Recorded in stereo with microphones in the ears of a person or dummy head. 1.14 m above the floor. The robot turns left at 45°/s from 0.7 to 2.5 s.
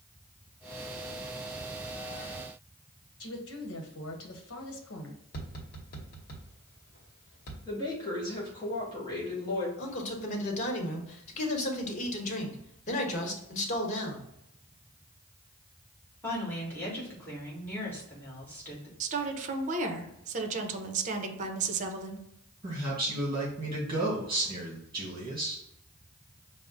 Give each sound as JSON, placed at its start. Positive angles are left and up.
{"t": 3.2, "sound": "a woman speaking", "side_deg": 65, "distance_m": 0.9}
{"t": 5.3, "sound": "tapping", "side_deg": 55, "distance_m": 1.0}
{"t": 7.7, "sound": "a woman speaking", "side_deg": 25, "distance_m": 1.7}
{"t": 9.8, "sound": "a man speaking", "side_deg": 45, "distance_m": 1.1}
{"t": 16.2, "sound": "a woman speaking", "side_deg": 10, "distance_m": 1.7}
{"t": 19.0, "sound": "a woman speaking", "side_deg": -35, "distance_m": 0.7}
{"t": 22.6, "sound": "a man speaking", "side_deg": -25, "distance_m": 1.6}